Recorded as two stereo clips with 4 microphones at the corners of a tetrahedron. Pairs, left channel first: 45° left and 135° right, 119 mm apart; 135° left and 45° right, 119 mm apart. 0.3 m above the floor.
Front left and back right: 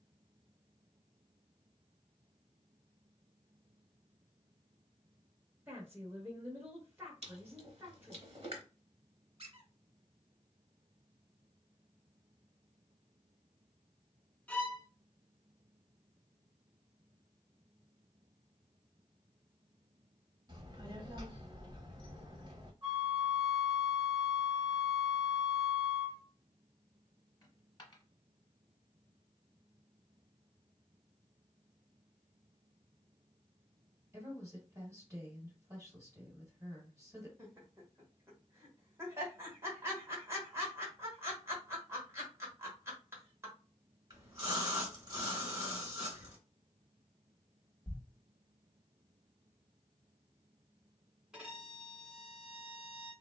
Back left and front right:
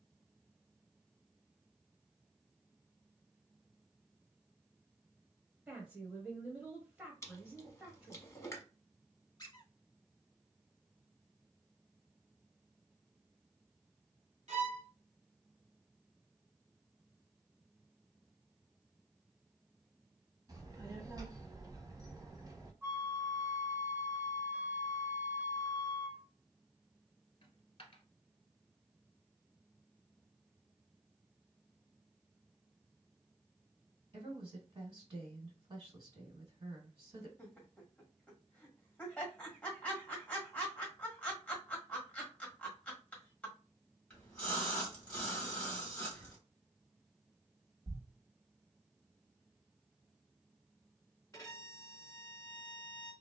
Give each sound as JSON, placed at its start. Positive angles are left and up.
{"t": 5.7, "sound": "a woman speaking", "azimuth_deg": -100, "distance_m": 0.9}
{"t": 7.2, "sound": "chewing", "azimuth_deg": -165, "distance_m": 0.7}
{"t": 9.4, "sound": "a squeak", "azimuth_deg": -170, "distance_m": 0.7}
{"t": 14.5, "sound": "a violin", "azimuth_deg": -35, "distance_m": 0.7}
{"t": 20.5, "sound": "a child speaking", "azimuth_deg": -95, "distance_m": 0.9}
{"t": 22.8, "sound": "a flute", "azimuth_deg": -110, "distance_m": 1.1}
{"t": 27.4, "sound": "a dropped coin", "azimuth_deg": 100, "distance_m": 0.9}
{"t": 34.1, "sound": "a woman speaking", "azimuth_deg": -80, "distance_m": 1.4}
{"t": 37.4, "sound": "laughter", "azimuth_deg": -165, "distance_m": 1.3}
{"t": 44.1, "sound": "a splash", "azimuth_deg": -155, "distance_m": 1.5}
{"t": 47.9, "sound": "a thud", "azimuth_deg": -25, "distance_m": 0.6}
{"t": 51.3, "sound": "a violin", "azimuth_deg": 150, "distance_m": 1.4}